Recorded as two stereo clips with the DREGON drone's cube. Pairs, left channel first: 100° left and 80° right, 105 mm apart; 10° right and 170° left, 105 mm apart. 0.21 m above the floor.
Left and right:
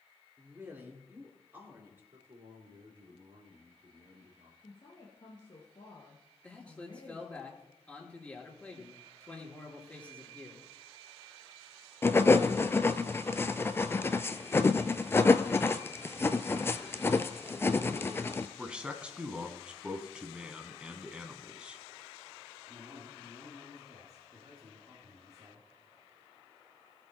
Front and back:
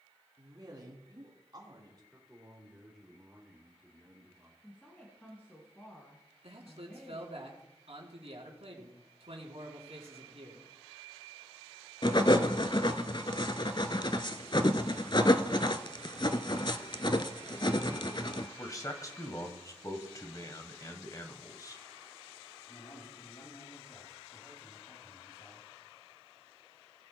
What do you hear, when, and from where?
0.4 s a woman speaking: 145° right, 3 m
2.1 s a man speaking: 110° right, 3.5 m
4.6 s a woman speaking: 60° left, 2.5 m
6.4 s a man speaking: 175° left, 3 m
12.0 s writing: 30° left, 0.6 m
18.6 s a man speaking: 10° right, 1.2 m
22.7 s a man speaking: 35° right, 2.5 m